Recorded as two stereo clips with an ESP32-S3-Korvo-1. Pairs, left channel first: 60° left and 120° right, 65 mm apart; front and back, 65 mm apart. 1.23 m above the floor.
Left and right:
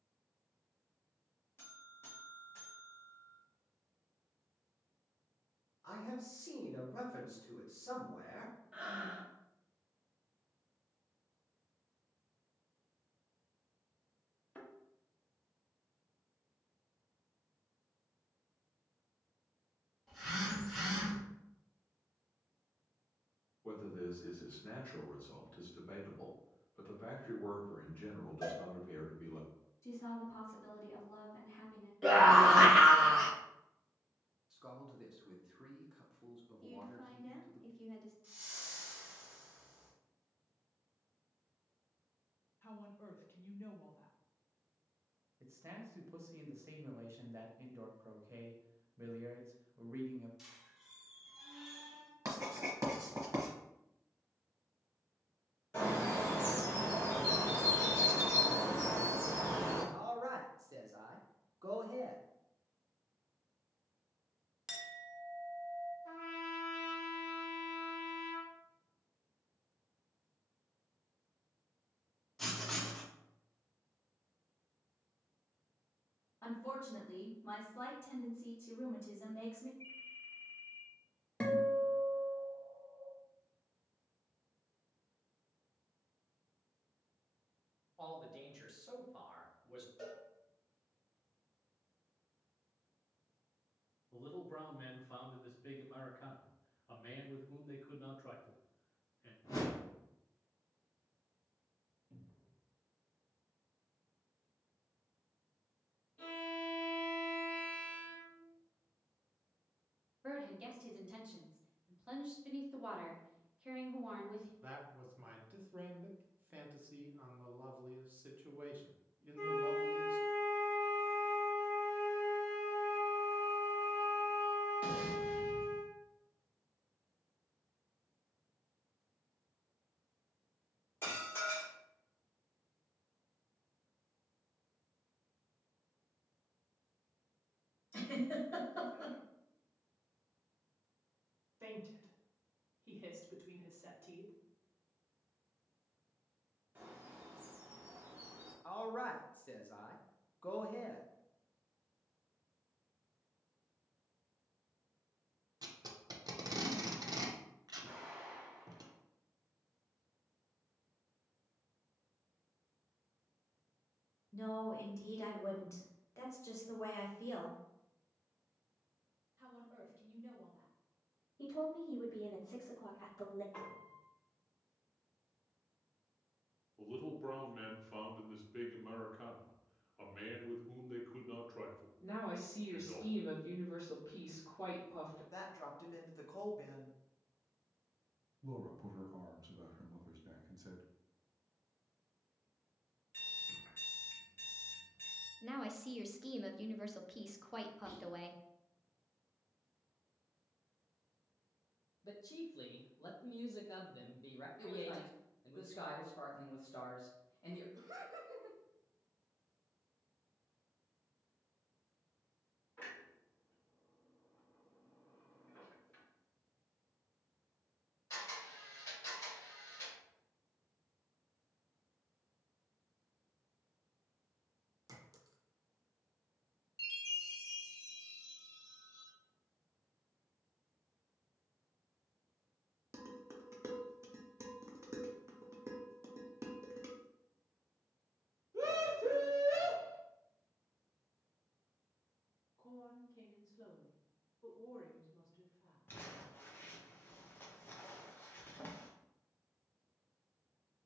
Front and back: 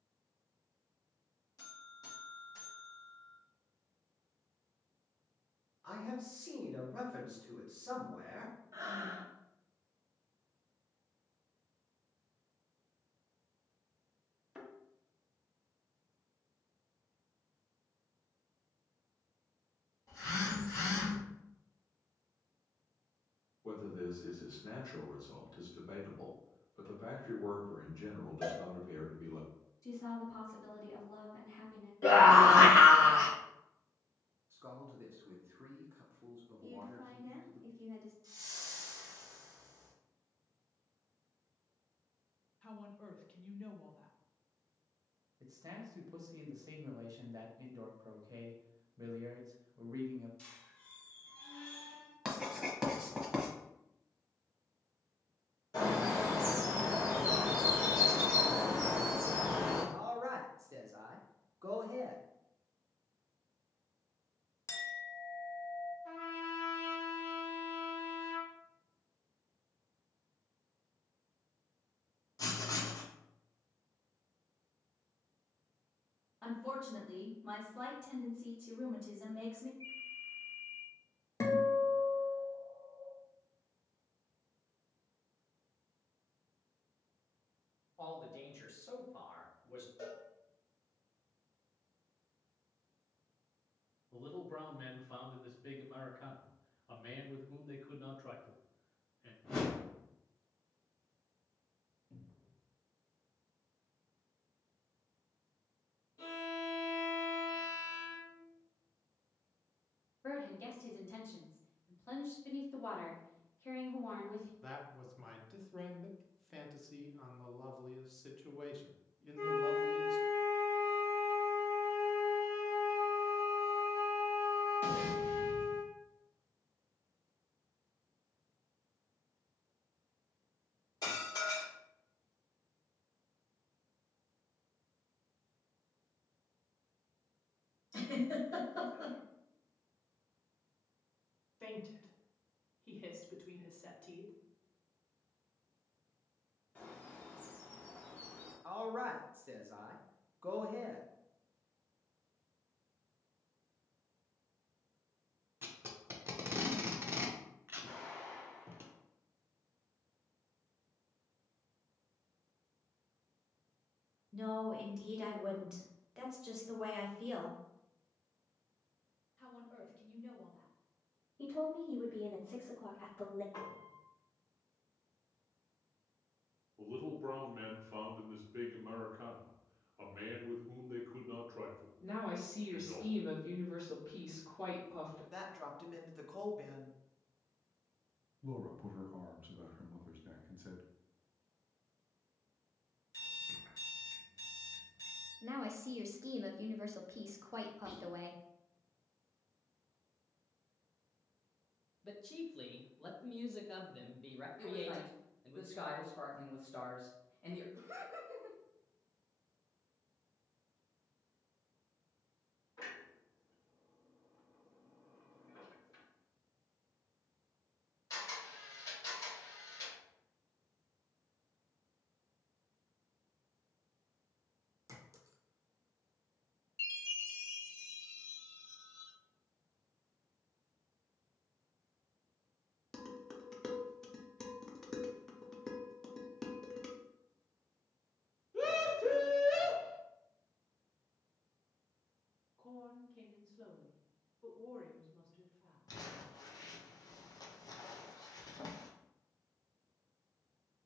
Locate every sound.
1.6 s a buzzer: 10° left, 1.6 m
5.8 s a man speaking: 70° left, 1.1 m
8.7 s breathing: 170° left, 0.6 m
14.6 s a thud: 110° left, 0.8 m
20.1 s a phone buzzing: 25° right, 1.4 m
23.6 s a man speaking: 5° right, 1.7 m
28.4 s a cowbell: 70° left, 1.9 m
29.8 s a woman speaking: 25° left, 2.0 m
32.0 s a scream: 30° right, 1.6 m
34.5 s a man speaking: 165° left, 0.7 m
36.6 s a woman speaking: 145° left, 0.9 m
38.2 s a whoosh: 170° left, 1.0 m
42.6 s a woman speaking: 60° left, 0.6 m
45.4 s a man speaking: 165° right, 0.8 m
50.4 s a squeak: 40° right, 0.8 m
52.2 s writing: 100° right, 1.0 m
55.7 s a bird: 5° left, 1.7 m
59.9 s a man speaking: 145° right, 0.5 m
64.7 s a clink: 40° right, 0.7 m
66.0 s a trumpet: 75° left, 1.2 m
72.4 s writing: 25° right, 0.6 m
76.4 s a woman speaking: 90° left, 0.9 m
79.8 s a ringtone: 20° left, 1.6 m
81.4 s a guitar: 10° right, 0.7 m
88.0 s a man speaking: 40° right, 1.0 m
90.0 s a cowbell: 25° right, 1.7 m
94.1 s a man speaking: 15° left, 1.3 m
99.4 s a whoosh: 80° left, 1.6 m
102.1 s a cupboard door: 60° right, 0.8 m
106.2 s a violin: 5° right, 2.0 m
110.2 s a woman speaking: 50° right, 1.1 m
114.6 s a man speaking: 85° right, 0.7 m
119.4 s a flute: 5° right, 1.2 m
124.8 s an explosion: 55° right, 1.0 m
131.0 s dishes clattering: 10° left, 2.0 m
137.9 s a giggle: 5° left, 1.9 m
141.6 s a woman speaking: 70° right, 1.2 m
146.8 s a bird: 65° right, 0.9 m
148.6 s a man speaking: 125° left, 0.6 m
155.6 s tape being pulled: 125° right, 0.5 m
157.8 s an explosion: 55° right, 1.1 m
164.3 s a woman speaking: 100° left, 1.1 m
169.4 s a woman speaking: 65° right, 1.5 m
171.4 s a woman speaking: 55° left, 1.4 m
173.5 s a piano: 10° right, 1.5 m
176.8 s a man speaking: 145° left, 0.9 m
182.0 s a woman speaking: 25° left, 1.7 m
185.3 s a man speaking: 90° left, 0.8 m
188.4 s a man speaking: 120° right, 0.8 m
193.1 s an alarm clock: 10° left, 1.0 m
195.4 s a woman speaking: 150° left, 0.5 m
197.8 s whispering: 5° right, 1.5 m
202.0 s a man speaking: 85° left, 0.6 m
204.6 s a man speaking: 60° left, 0.8 m
207.7 s laughter: 135° right, 0.7 m
212.8 s a clunk: straight ahead, 1.9 m
218.1 s a camera shutter: 25° left, 2.0 m
224.9 s a clink: 145° right, 0.6 m
226.8 s a chime: 50° left, 1.3 m
232.9 s dishes clattering: 80° right, 0.5 m
238.5 s a scream: 90° right, 0.7 m
242.6 s a woman speaking: 75° left, 1.5 m
245.9 s crumpling: 5° left, 0.6 m